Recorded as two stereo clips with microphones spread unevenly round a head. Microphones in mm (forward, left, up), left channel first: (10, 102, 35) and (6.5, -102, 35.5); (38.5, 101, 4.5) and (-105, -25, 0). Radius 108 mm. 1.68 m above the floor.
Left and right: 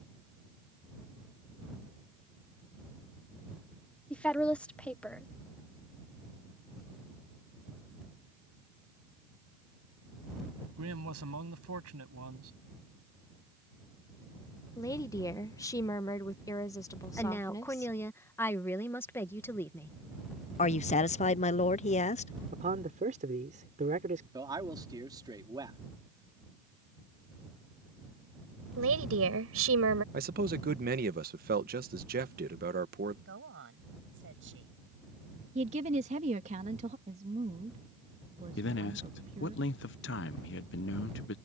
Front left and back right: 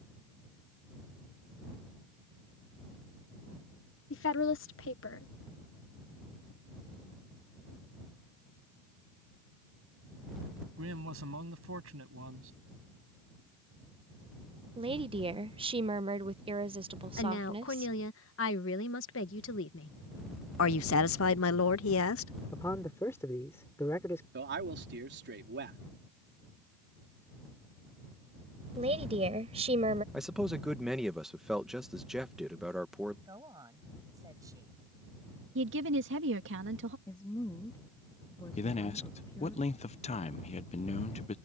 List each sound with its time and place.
4.1 s a woman speaking: 5° left
10.8 s a man speaking: 105° right
14.8 s a woman speaking: 160° left
17.2 s a woman speaking: 10° left
20.6 s a woman speaking: 30° left
22.5 s a man speaking: 35° right
24.3 s a man speaking: 165° right
28.8 s a woman speaking: 75° right
30.1 s a man speaking: 50° right
33.2 s a woman speaking: 65° right
35.5 s a woman speaking: 150° right
37.1 s a woman speaking: 30° right
38.6 s a man speaking: 85° left